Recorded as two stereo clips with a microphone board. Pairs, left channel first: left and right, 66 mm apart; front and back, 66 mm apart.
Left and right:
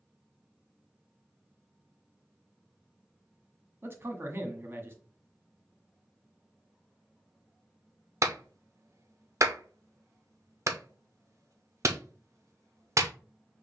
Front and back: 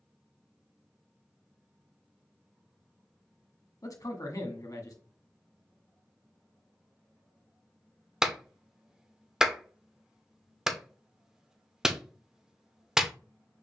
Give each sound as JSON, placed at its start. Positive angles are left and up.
{"t": 3.8, "sound": "a man speaking", "azimuth_deg": -30, "distance_m": 1.1}
{"t": 8.2, "sound": "a clap", "azimuth_deg": -100, "distance_m": 0.6}